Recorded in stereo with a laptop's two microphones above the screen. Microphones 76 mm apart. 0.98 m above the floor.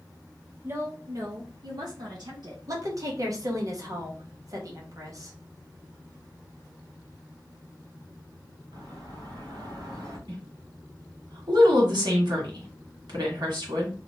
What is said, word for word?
No, no, you must not attempt it. Let them take their silliness home, said the Empress. A little of the same for me, put in Hurstwood.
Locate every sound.
0.6 s a woman speaking: 30° right (ahead or behind), 0.6 m; by 2.6 s 70° right (ahead or behind), 1.4 m
2.7 s a woman speaking: 50° right (ahead or behind), 0.9 m
8.7 s a bird: 65° right (ahead or behind), 1.9 m
10.3 s a woman speaking: 70° right (ahead or behind), 2.0 m